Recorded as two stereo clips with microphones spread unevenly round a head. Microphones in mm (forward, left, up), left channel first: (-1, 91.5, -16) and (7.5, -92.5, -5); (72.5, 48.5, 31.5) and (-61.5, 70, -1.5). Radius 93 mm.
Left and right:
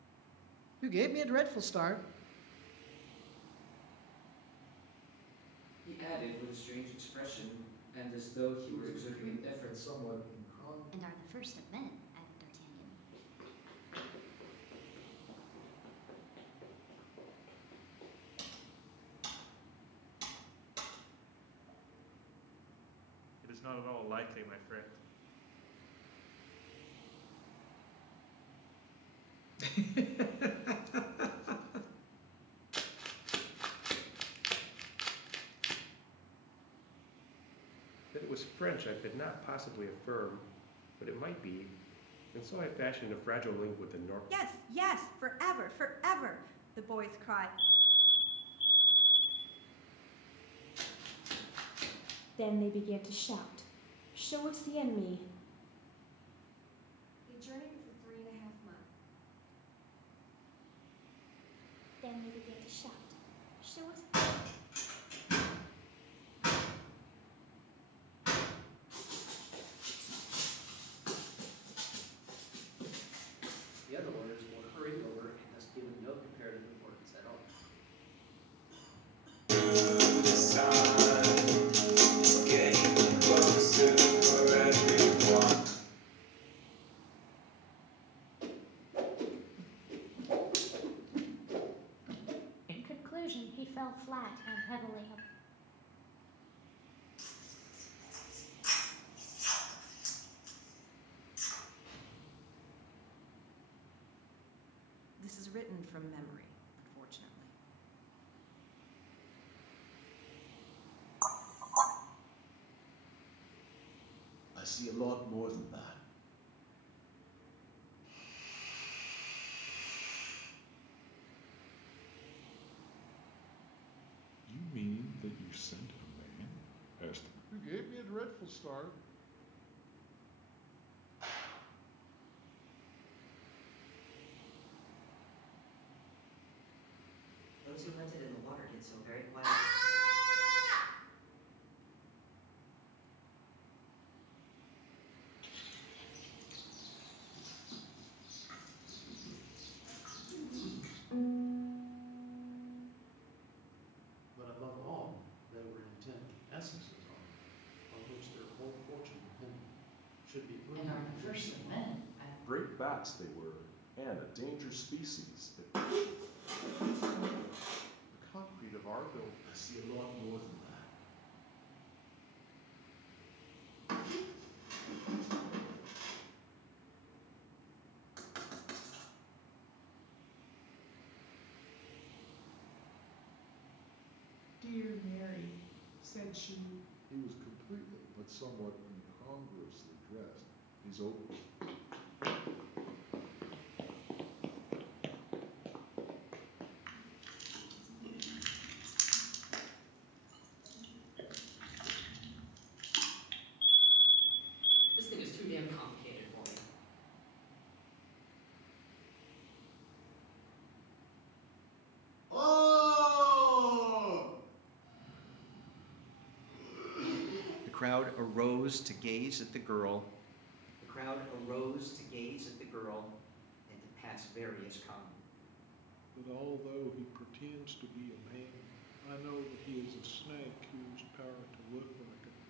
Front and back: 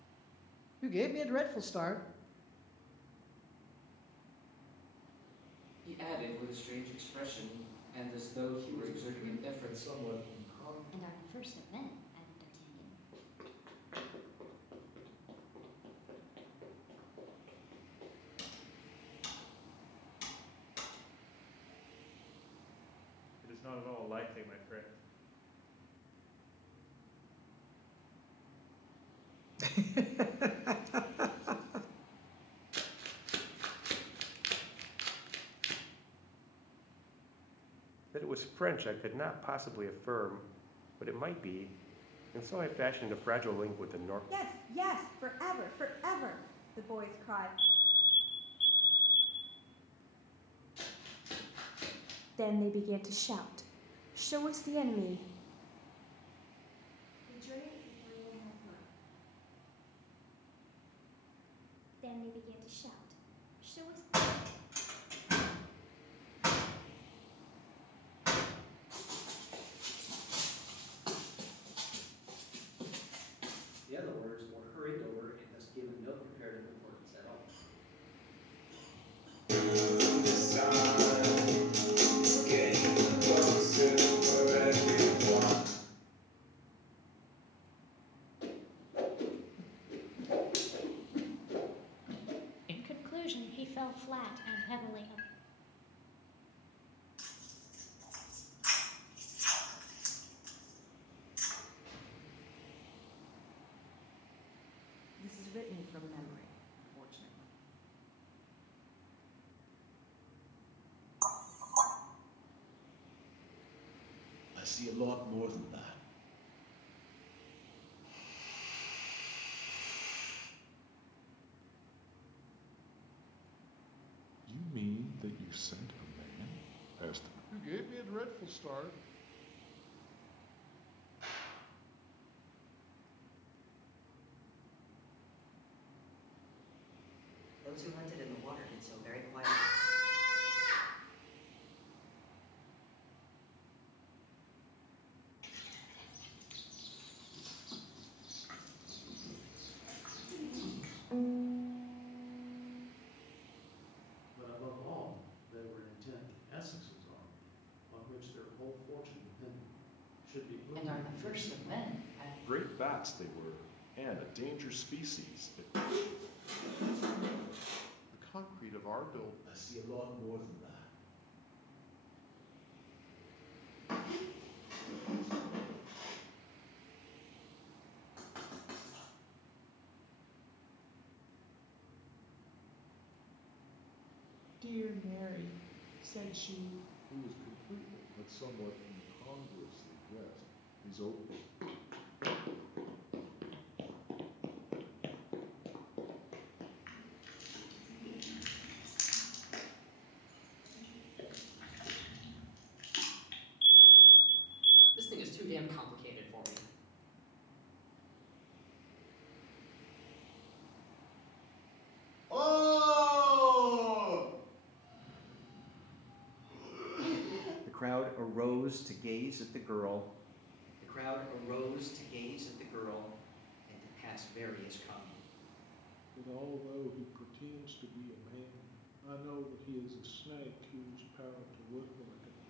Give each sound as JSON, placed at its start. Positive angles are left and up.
{"t": 0.8, "sound": "a man speaking", "azimuth_deg": -110, "distance_m": 0.6}
{"t": 5.8, "sound": "a man speaking", "azimuth_deg": 120, "distance_m": 5.0}
{"t": 8.7, "sound": "a man speaking", "azimuth_deg": 130, "distance_m": 3.0}
{"t": 10.9, "sound": "a woman speaking", "azimuth_deg": -70, "distance_m": 1.0}
{"t": 13.1, "sound": "running footsteps", "azimuth_deg": 90, "distance_m": 4.0}
{"t": 18.4, "sound": "typing on a keyboard", "azimuth_deg": -20, "distance_m": 3.5}
{"t": 23.4, "sound": "a man speaking", "azimuth_deg": -100, "distance_m": 0.8}
{"t": 29.6, "sound": "a giggle", "azimuth_deg": 115, "distance_m": 0.6}
{"t": 32.7, "sound": "crumpling", "azimuth_deg": 180, "distance_m": 0.8}
{"t": 38.1, "sound": "a man speaking", "azimuth_deg": 110, "distance_m": 0.7}
{"t": 44.3, "sound": "a woman speaking", "azimuth_deg": -125, "distance_m": 0.8}
{"t": 47.6, "sound": "a fire alarm", "azimuth_deg": 30, "distance_m": 2.5}
{"t": 50.8, "sound": "crumpling", "azimuth_deg": -75, "distance_m": 1.7}
{"t": 52.4, "sound": "a woman speaking", "azimuth_deg": 140, "distance_m": 0.6}
{"t": 57.3, "sound": "a woman speaking", "azimuth_deg": 5, "distance_m": 3.0}
{"t": 62.0, "sound": "a woman speaking", "azimuth_deg": -150, "distance_m": 1.0}
{"t": 64.1, "sound": "a door slam", "azimuth_deg": 100, "distance_m": 4.5}
{"t": 68.9, "sound": "running footsteps", "azimuth_deg": 100, "distance_m": 3.5}
{"t": 73.9, "sound": "a man speaking", "azimuth_deg": -140, "distance_m": 2.0}
{"t": 77.5, "sound": "a cough", "azimuth_deg": -170, "distance_m": 1.4}
{"t": 79.5, "sound": "a guitar", "azimuth_deg": -130, "distance_m": 0.7}
{"t": 85.7, "sound": "a dropped coin", "azimuth_deg": -30, "distance_m": 4.5}
{"t": 88.4, "sound": "a whoosh", "azimuth_deg": -40, "distance_m": 1.4}
{"t": 92.7, "sound": "a woman speaking", "azimuth_deg": 25, "distance_m": 1.0}
{"t": 94.2, "sound": "a clink", "azimuth_deg": 15, "distance_m": 0.9}
{"t": 97.2, "sound": "tearing paper", "azimuth_deg": 90, "distance_m": 5.5}
{"t": 101.8, "sound": "an explosion", "azimuth_deg": 140, "distance_m": 5.0}
{"t": 105.2, "sound": "a woman speaking", "azimuth_deg": -115, "distance_m": 0.9}
{"t": 111.2, "sound": "knocking", "azimuth_deg": -175, "distance_m": 0.5}
{"t": 114.5, "sound": "a man speaking", "azimuth_deg": 160, "distance_m": 1.1}
{"t": 118.0, "sound": "a hiss", "azimuth_deg": 55, "distance_m": 2.5}
{"t": 124.5, "sound": "a man speaking", "azimuth_deg": 140, "distance_m": 0.6}
{"t": 127.5, "sound": "a man speaking", "azimuth_deg": 160, "distance_m": 0.6}
{"t": 131.2, "sound": "a gunshot", "azimuth_deg": -160, "distance_m": 1.6}
{"t": 137.6, "sound": "a man speaking", "azimuth_deg": 85, "distance_m": 3.5}
{"t": 139.4, "sound": "a scream", "azimuth_deg": -25, "distance_m": 3.0}
{"t": 145.4, "sound": "footsteps", "azimuth_deg": 30, "distance_m": 1.3}
{"t": 151.1, "sound": "a guitar", "azimuth_deg": 85, "distance_m": 1.3}
{"t": 154.3, "sound": "a man speaking", "azimuth_deg": -40, "distance_m": 2.5}
{"t": 160.8, "sound": "a woman speaking", "azimuth_deg": 110, "distance_m": 4.0}
{"t": 162.5, "sound": "a man speaking", "azimuth_deg": 25, "distance_m": 1.0}
{"t": 165.7, "sound": "a squeak", "azimuth_deg": -165, "distance_m": 2.0}
{"t": 168.1, "sound": "a man speaking", "azimuth_deg": 45, "distance_m": 1.0}
{"t": 169.4, "sound": "a man speaking", "azimuth_deg": -110, "distance_m": 3.5}
{"t": 173.9, "sound": "a squeak", "azimuth_deg": -95, "distance_m": 2.0}
{"t": 178.2, "sound": "writing", "azimuth_deg": -105, "distance_m": 3.0}
{"t": 184.6, "sound": "a woman speaking", "azimuth_deg": 120, "distance_m": 1.1}
{"t": 187.1, "sound": "a man speaking", "azimuth_deg": -70, "distance_m": 1.0}
{"t": 191.3, "sound": "running footsteps", "azimuth_deg": 170, "distance_m": 3.0}
{"t": 196.9, "sound": "crushing", "azimuth_deg": -55, "distance_m": 1.3}
{"t": 203.6, "sound": "a fire alarm", "azimuth_deg": 95, "distance_m": 1.9}
{"t": 204.9, "sound": "a man speaking", "azimuth_deg": 110, "distance_m": 3.0}
{"t": 206.4, "sound": "a finger snap", "azimuth_deg": 145, "distance_m": 0.8}
{"t": 212.3, "sound": "a shout", "azimuth_deg": 85, "distance_m": 4.0}
{"t": 214.8, "sound": "a cough", "azimuth_deg": 90, "distance_m": 2.0}
{"t": 217.7, "sound": "a man speaking", "azimuth_deg": -120, "distance_m": 0.6}
{"t": 220.8, "sound": "a man speaking", "azimuth_deg": 15, "distance_m": 2.5}
{"t": 226.2, "sound": "a man speaking", "azimuth_deg": -130, "distance_m": 0.8}